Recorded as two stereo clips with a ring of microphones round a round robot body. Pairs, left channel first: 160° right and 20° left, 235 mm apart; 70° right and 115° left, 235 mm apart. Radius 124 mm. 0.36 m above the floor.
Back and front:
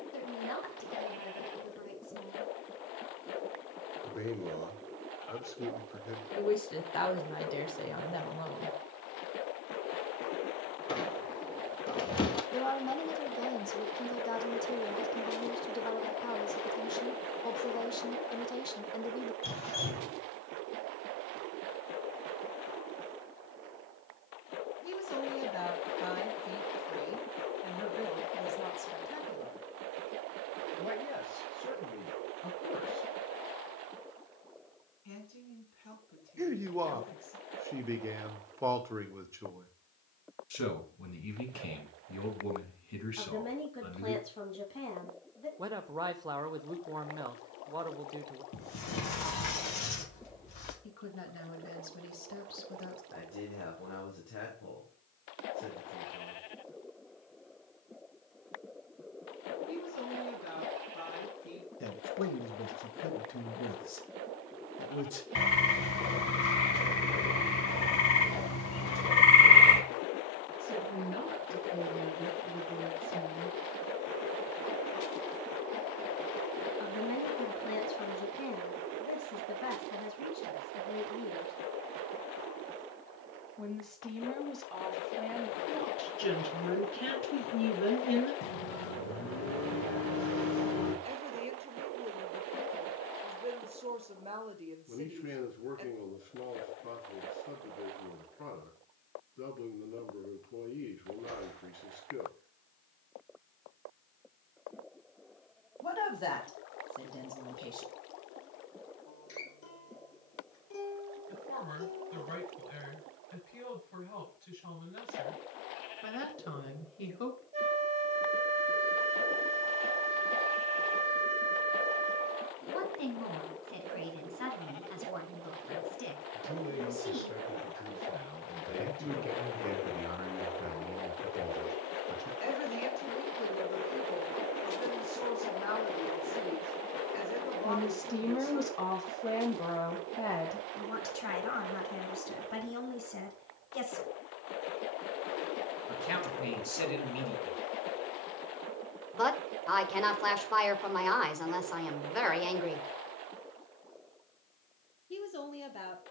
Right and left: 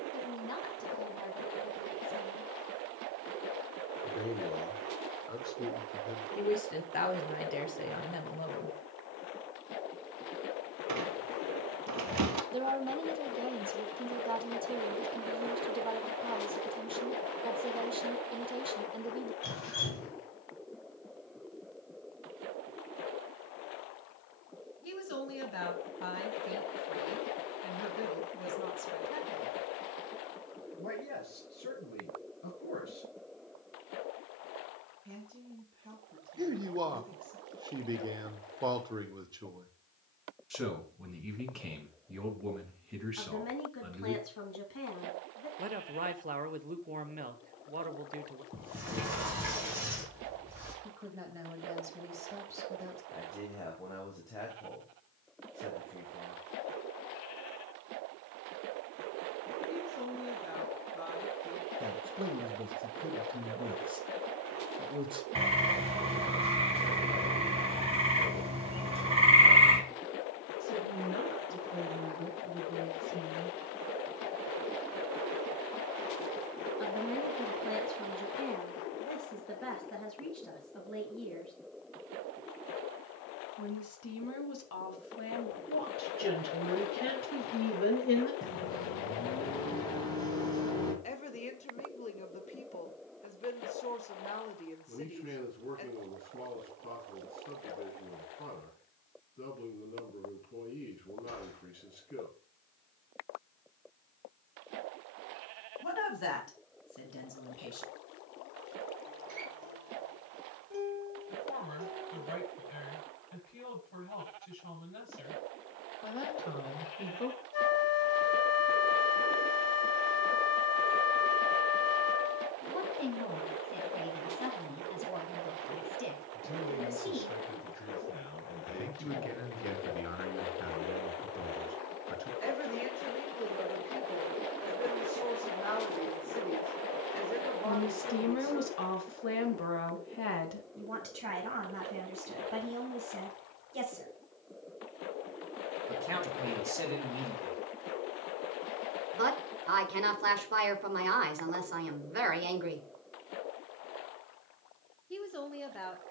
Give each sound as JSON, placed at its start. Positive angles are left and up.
{"t": 0.1, "sound": "a woman speaking", "azimuth_deg": -140, "distance_m": 3.0}
{"t": 4.0, "sound": "a man speaking", "azimuth_deg": -105, "distance_m": 1.4}
{"t": 6.3, "sound": "a woman speaking", "azimuth_deg": -100, "distance_m": 1.6}
{"t": 10.9, "sound": "a squeak", "azimuth_deg": 130, "distance_m": 0.8}
{"t": 12.5, "sound": "a woman speaking", "azimuth_deg": 150, "distance_m": 1.2}
{"t": 19.4, "sound": "dripping", "azimuth_deg": -95, "distance_m": 2.5}
{"t": 24.8, "sound": "a woman speaking", "azimuth_deg": -80, "distance_m": 2.5}
{"t": 30.8, "sound": "a man speaking", "azimuth_deg": -115, "distance_m": 7.0}
{"t": 35.0, "sound": "a woman speaking", "azimuth_deg": 180, "distance_m": 4.5}
{"t": 36.4, "sound": "a man speaking", "azimuth_deg": 75, "distance_m": 1.2}
{"t": 40.5, "sound": "a man speaking", "azimuth_deg": -160, "distance_m": 3.5}
{"t": 43.2, "sound": "a woman speaking", "azimuth_deg": -90, "distance_m": 3.5}
{"t": 45.6, "sound": "a man speaking", "azimuth_deg": 85, "distance_m": 1.0}
{"t": 48.5, "sound": "a sliding door", "azimuth_deg": -165, "distance_m": 4.0}
{"t": 50.8, "sound": "a woman speaking", "azimuth_deg": -170, "distance_m": 2.5}
{"t": 53.1, "sound": "a man speaking", "azimuth_deg": -140, "distance_m": 2.5}
{"t": 59.7, "sound": "a woman speaking", "azimuth_deg": -140, "distance_m": 5.0}
{"t": 61.8, "sound": "a man speaking", "azimuth_deg": 180, "distance_m": 1.7}
{"t": 65.3, "sound": "a bird", "azimuth_deg": 180, "distance_m": 2.5}
{"t": 70.6, "sound": "a woman speaking", "azimuth_deg": -105, "distance_m": 6.0}
{"t": 76.8, "sound": "a woman speaking", "azimuth_deg": -155, "distance_m": 4.5}
{"t": 83.6, "sound": "a woman speaking", "azimuth_deg": -70, "distance_m": 2.5}
{"t": 85.7, "sound": "a woman speaking", "azimuth_deg": -115, "distance_m": 5.5}
{"t": 88.4, "sound": "a microwave", "azimuth_deg": -140, "distance_m": 2.5}
{"t": 91.0, "sound": "a woman speaking", "azimuth_deg": -25, "distance_m": 1.3}
{"t": 94.9, "sound": "a man speaking", "azimuth_deg": -120, "distance_m": 6.5}
{"t": 101.3, "sound": "a gunshot", "azimuth_deg": -115, "distance_m": 7.5}
{"t": 105.8, "sound": "a woman speaking", "azimuth_deg": -85, "distance_m": 2.5}
{"t": 109.1, "sound": "a guitar", "azimuth_deg": 170, "distance_m": 2.5}
{"t": 111.3, "sound": "a woman speaking", "azimuth_deg": -120, "distance_m": 8.0}
{"t": 116.0, "sound": "a woman speaking", "azimuth_deg": -135, "distance_m": 2.5}
{"t": 117.5, "sound": "a flute", "azimuth_deg": -40, "distance_m": 0.7}
{"t": 122.6, "sound": "a woman speaking", "azimuth_deg": -130, "distance_m": 3.0}
{"t": 126.3, "sound": "a man speaking", "azimuth_deg": -85, "distance_m": 6.0}
{"t": 128.7, "sound": "a man speaking", "azimuth_deg": -50, "distance_m": 3.0}
{"t": 132.4, "sound": "a woman speaking", "azimuth_deg": -150, "distance_m": 5.0}
{"t": 137.6, "sound": "a woman speaking", "azimuth_deg": -85, "distance_m": 2.0}
{"t": 140.8, "sound": "a woman speaking", "azimuth_deg": 175, "distance_m": 4.0}
{"t": 145.9, "sound": "a man speaking", "azimuth_deg": -170, "distance_m": 2.5}
{"t": 149.1, "sound": "a woman speaking", "azimuth_deg": 115, "distance_m": 1.5}
{"t": 155.1, "sound": "a woman speaking", "azimuth_deg": -145, "distance_m": 1.5}